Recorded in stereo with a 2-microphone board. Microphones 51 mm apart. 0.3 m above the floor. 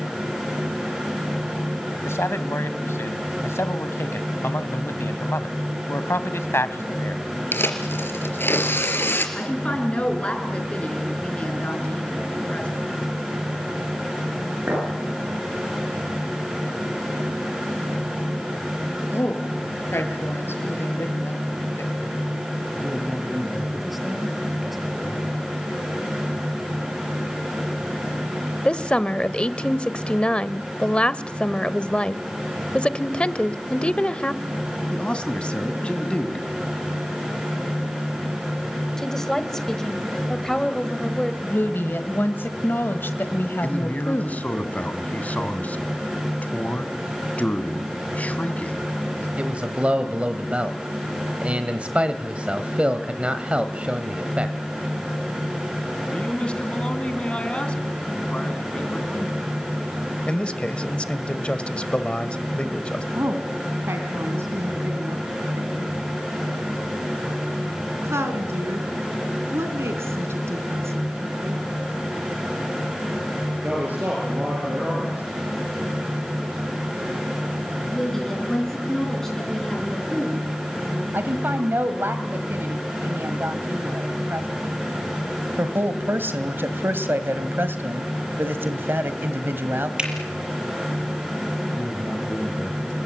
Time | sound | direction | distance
2.0 | a man speaking | 55° left (ahead or behind) | 1.7 m
7.5 | tearing paper | 45° left (ahead or behind) | 3.5 m
9.3 | a woman speaking | 25° left (ahead or behind) | 5 m
14.7 | a clink | 35° right (ahead or behind) | 4 m
19.1 | a woman speaking | 50° left (ahead or behind) | 5.5 m
22.8 | a man speaking | centre (ahead or behind) | 5.5 m
28.6 | a woman speaking | 20° left (ahead or behind) | 0.9 m
34.9 | a man speaking | 20° left (ahead or behind) | 2.5 m
39.0 | a woman speaking | 10° left (ahead or behind) | 1.7 m
41.4 | a woman speaking | 45° left (ahead or behind) | 1.4 m
43.6 | a man speaking | 30° left (ahead or behind) | 2 m
49.4 | a man speaking | 25° right (ahead or behind) | 1.1 m
56.1 | a man speaking | 20° left (ahead or behind) | 3 m
60.3 | a man speaking | 20° left (ahead or behind) | 1.5 m
63.1 | a woman speaking | 55° right (ahead or behind) | 2.5 m
68.0 | a woman speaking | 60° right (ahead or behind) | 3 m
73.6 | a man speaking | 30° right (ahead or behind) | 5.5 m
77.9 | a woman speaking | 10° left (ahead or behind) | 4.5 m
81.1 | a woman speaking | 45° right (ahead or behind) | 1.4 m
85.6 | a man speaking | 45° right (ahead or behind) | 2.0 m
90.0 | a finger snap | 20° right (ahead or behind) | 6.5 m
91.7 | a man speaking | 25° left (ahead or behind) | 5 m